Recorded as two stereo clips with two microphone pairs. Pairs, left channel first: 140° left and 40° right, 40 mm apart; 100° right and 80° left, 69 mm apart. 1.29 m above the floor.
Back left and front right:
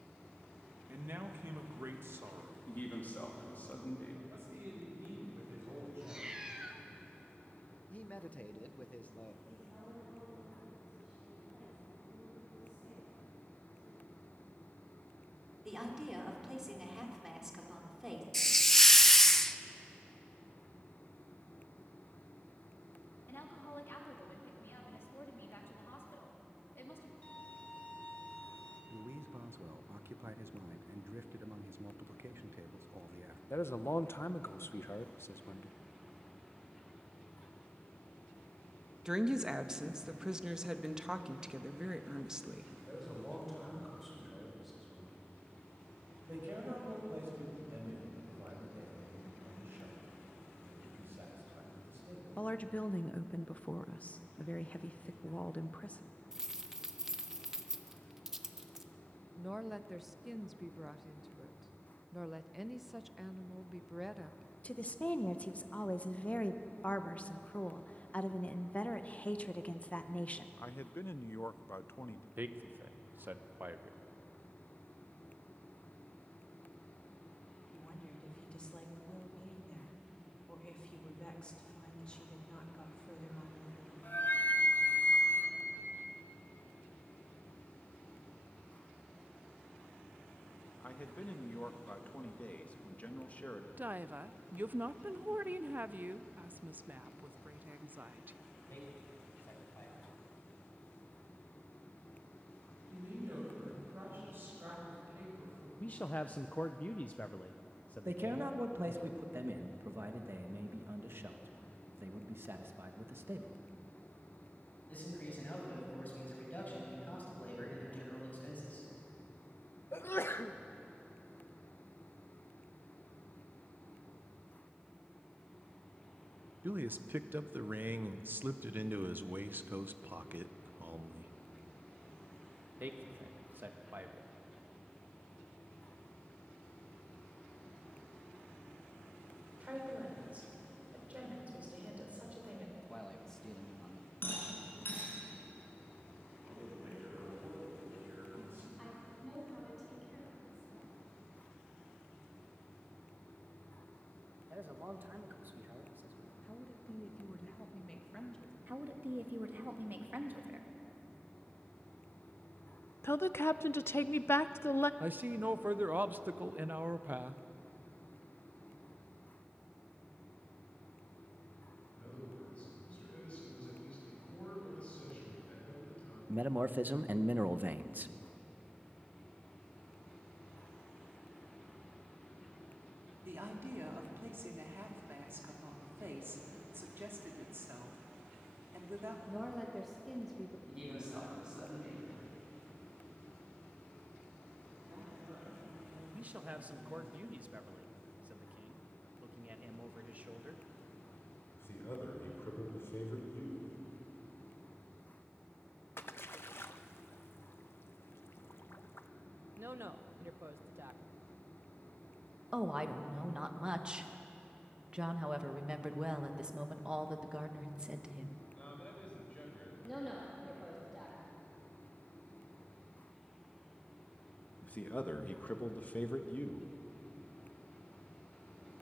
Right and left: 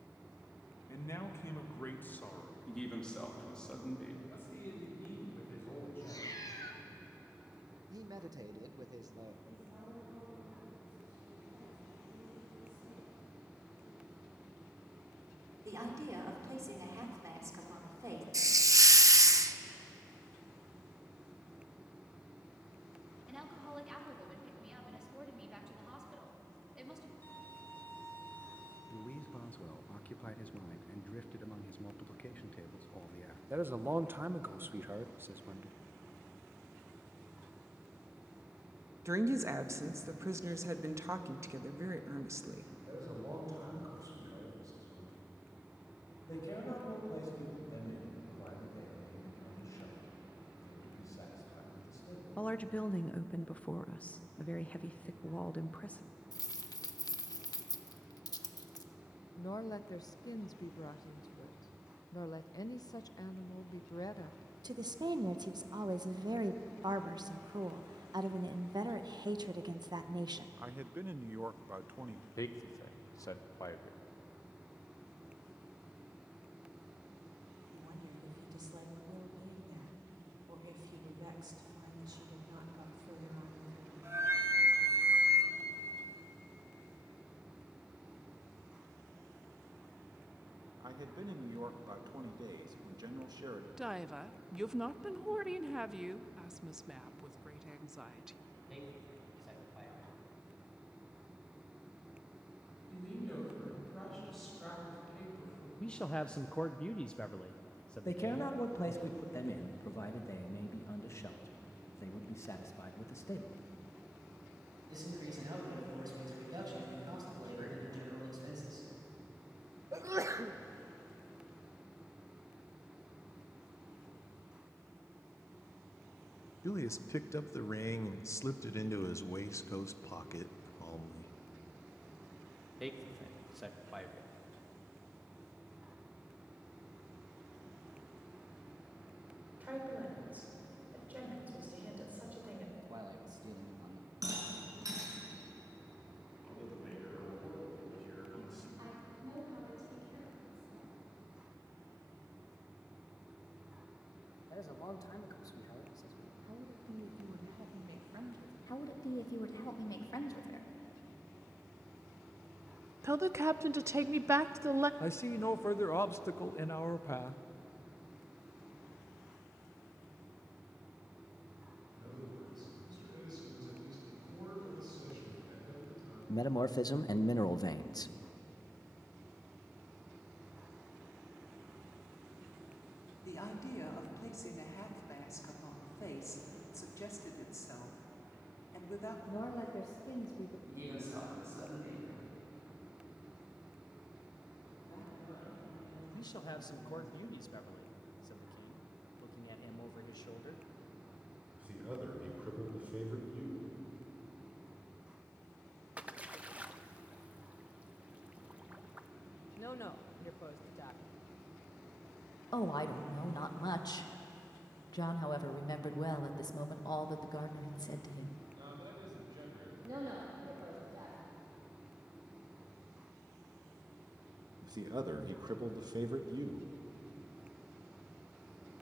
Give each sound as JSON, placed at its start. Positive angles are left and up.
{"t": 0.9, "sound": "a man speaking", "azimuth_deg": -65, "distance_m": 1.9}
{"t": 2.7, "sound": "a man speaking", "azimuth_deg": 180, "distance_m": 2.5}
{"t": 4.3, "sound": "a man speaking", "azimuth_deg": -40, "distance_m": 9.0}
{"t": 6.0, "sound": "a cat meowing", "azimuth_deg": -110, "distance_m": 2.0}
{"t": 7.9, "sound": "a man speaking", "azimuth_deg": 90, "distance_m": 1.2}
{"t": 9.4, "sound": "a woman speaking", "azimuth_deg": 35, "distance_m": 8.0}
{"t": 15.7, "sound": "a woman speaking", "azimuth_deg": 40, "distance_m": 3.5}
{"t": 18.3, "sound": "a hiss", "azimuth_deg": 60, "distance_m": 0.6}
{"t": 23.3, "sound": "a woman speaking", "azimuth_deg": 160, "distance_m": 3.0}
{"t": 27.2, "sound": "a violin", "azimuth_deg": -160, "distance_m": 3.0}
{"t": 28.9, "sound": "a man speaking", "azimuth_deg": -35, "distance_m": 0.9}
{"t": 33.5, "sound": "a man speaking", "azimuth_deg": 140, "distance_m": 0.7}
{"t": 39.0, "sound": "a woman speaking", "azimuth_deg": 30, "distance_m": 1.1}
{"t": 42.9, "sound": "a man speaking", "azimuth_deg": 45, "distance_m": 5.0}
{"t": 46.3, "sound": "a man speaking", "azimuth_deg": -65, "distance_m": 6.0}
{"t": 52.4, "sound": "a woman speaking", "azimuth_deg": -165, "distance_m": 0.6}
{"t": 56.3, "sound": "keys jangling", "azimuth_deg": -115, "distance_m": 1.1}
{"t": 59.4, "sound": "a woman speaking", "azimuth_deg": -125, "distance_m": 0.5}
{"t": 64.6, "sound": "a woman speaking", "azimuth_deg": 85, "distance_m": 0.8}
{"t": 70.6, "sound": "a man speaking", "azimuth_deg": 140, "distance_m": 0.6}
{"t": 72.4, "sound": "a man speaking", "azimuth_deg": -70, "distance_m": 1.1}
{"t": 77.7, "sound": "a woman speaking", "azimuth_deg": 75, "distance_m": 3.0}
{"t": 84.0, "sound": "a flute", "azimuth_deg": 120, "distance_m": 2.0}
{"t": 90.8, "sound": "a man speaking", "azimuth_deg": 90, "distance_m": 1.6}
{"t": 93.8, "sound": "a woman speaking", "azimuth_deg": -5, "distance_m": 0.6}
{"t": 98.7, "sound": "a man speaking", "azimuth_deg": 165, "distance_m": 5.5}
{"t": 102.9, "sound": "a woman speaking", "azimuth_deg": -15, "distance_m": 8.0}
{"t": 105.8, "sound": "a man speaking", "azimuth_deg": -170, "distance_m": 0.6}
{"t": 108.0, "sound": "a man speaking", "azimuth_deg": -55, "distance_m": 1.3}
{"t": 114.9, "sound": "a man speaking", "azimuth_deg": 90, "distance_m": 6.5}
{"t": 119.9, "sound": "a sneeze", "azimuth_deg": 125, "distance_m": 1.1}
{"t": 126.6, "sound": "a man speaking", "azimuth_deg": -65, "distance_m": 0.9}
{"t": 132.8, "sound": "a man speaking", "azimuth_deg": -10, "distance_m": 2.0}
{"t": 139.6, "sound": "a woman speaking", "azimuth_deg": 10, "distance_m": 5.5}
{"t": 142.8, "sound": "a man speaking", "azimuth_deg": 65, "distance_m": 1.3}
{"t": 144.2, "sound": "a rattle", "azimuth_deg": 110, "distance_m": 5.5}
{"t": 146.4, "sound": "a man speaking", "azimuth_deg": -15, "distance_m": 7.5}
{"t": 148.8, "sound": "a woman speaking", "azimuth_deg": 50, "distance_m": 9.0}
{"t": 154.5, "sound": "a man speaking", "azimuth_deg": -75, "distance_m": 1.6}
{"t": 156.4, "sound": "a woman speaking", "azimuth_deg": 70, "distance_m": 1.5}
{"t": 158.7, "sound": "a woman speaking", "azimuth_deg": -75, "distance_m": 2.0}
{"t": 163.0, "sound": "a woman speaking", "azimuth_deg": 130, "distance_m": 0.5}
{"t": 165.0, "sound": "a man speaking", "azimuth_deg": -65, "distance_m": 0.8}
{"t": 171.9, "sound": "a man speaking", "azimuth_deg": 80, "distance_m": 9.5}
{"t": 176.3, "sound": "a man speaking", "azimuth_deg": -80, "distance_m": 0.8}
{"t": 183.2, "sound": "a woman speaking", "azimuth_deg": -60, "distance_m": 2.5}
{"t": 189.3, "sound": "a woman speaking", "azimuth_deg": -125, "distance_m": 1.5}
{"t": 190.7, "sound": "a man speaking", "azimuth_deg": 30, "distance_m": 9.0}
{"t": 194.8, "sound": "a woman speaking", "azimuth_deg": -65, "distance_m": 9.5}
{"t": 196.1, "sound": "a man speaking", "azimuth_deg": -90, "distance_m": 1.3}
{"t": 201.5, "sound": "a man speaking", "azimuth_deg": 145, "distance_m": 4.5}
{"t": 206.0, "sound": "a splash", "azimuth_deg": 150, "distance_m": 0.8}
{"t": 209.6, "sound": "a woman speaking", "azimuth_deg": -55, "distance_m": 1.0}
{"t": 212.5, "sound": "a woman speaking", "azimuth_deg": -105, "distance_m": 1.6}
{"t": 218.5, "sound": "a man speaking", "azimuth_deg": 80, "distance_m": 4.5}
{"t": 219.8, "sound": "a woman speaking", "azimuth_deg": 50, "distance_m": 3.0}
{"t": 224.6, "sound": "a man speaking", "azimuth_deg": 90, "distance_m": 1.4}